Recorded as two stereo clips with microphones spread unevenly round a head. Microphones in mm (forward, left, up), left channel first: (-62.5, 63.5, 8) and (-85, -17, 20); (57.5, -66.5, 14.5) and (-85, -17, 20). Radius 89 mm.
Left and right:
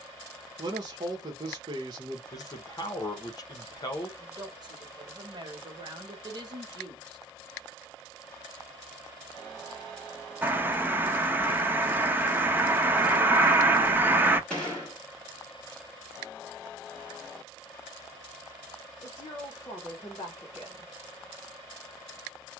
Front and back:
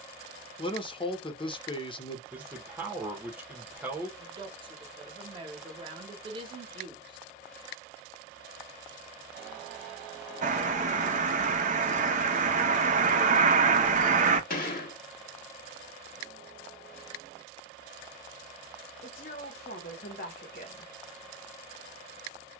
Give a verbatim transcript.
Let us halt at this phase in the distant power which impelled the dots of the curve of merry-go-round if it isn't used. Did your old father come back again?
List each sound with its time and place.
0.6 s a man speaking: 65° right, 0.8 m
2.3 s a man speaking: 80° left, 0.8 m
4.2 s a woman speaking: 140° right, 0.9 m
10.4 s a bird: 165° right, 0.6 m
14.5 s a gunshot: 15° right, 0.9 m
19.0 s a woman speaking: 20° left, 0.8 m